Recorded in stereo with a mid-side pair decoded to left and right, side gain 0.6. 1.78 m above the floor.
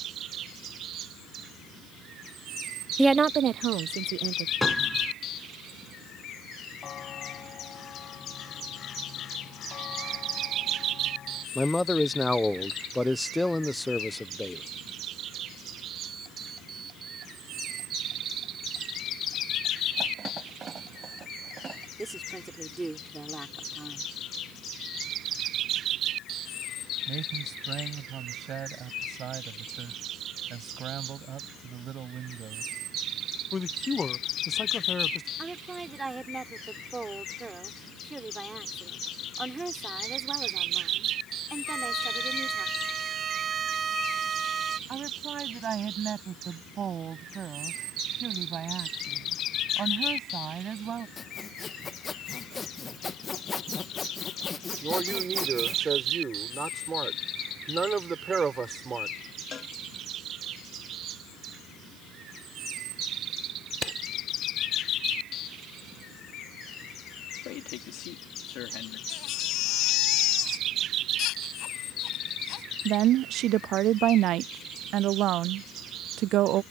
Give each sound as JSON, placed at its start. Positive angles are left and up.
{"t": 3.0, "sound": "a woman speaking", "azimuth_deg": -5}
{"t": 4.6, "sound": "a piano", "azimuth_deg": 5}
{"t": 6.8, "sound": "a bell", "azimuth_deg": 45}
{"t": 11.6, "sound": "a man speaking", "azimuth_deg": 10}
{"t": 16.0, "sound": "an alarm clock", "azimuth_deg": -35}
{"t": 22.0, "sound": "a woman speaking", "azimuth_deg": -15}
{"t": 27.1, "sound": "a man speaking", "azimuth_deg": -50}
{"t": 33.5, "sound": "a man speaking", "azimuth_deg": 25}
{"t": 35.4, "sound": "a woman speaking", "azimuth_deg": -20}
{"t": 41.7, "sound": "a violin", "azimuth_deg": -35}
{"t": 44.9, "sound": "a woman speaking", "azimuth_deg": -40}
{"t": 51.2, "sound": "sawing", "azimuth_deg": 30}
{"t": 54.8, "sound": "a man speaking", "azimuth_deg": -30}
{"t": 59.5, "sound": "a cowbell", "azimuth_deg": 40}
{"t": 63.8, "sound": "a clap", "azimuth_deg": 45}
{"t": 67.5, "sound": "a man speaking", "azimuth_deg": 65}
{"t": 69.1, "sound": "a baby crying", "azimuth_deg": 65}
{"t": 72.8, "sound": "a woman speaking", "azimuth_deg": -60}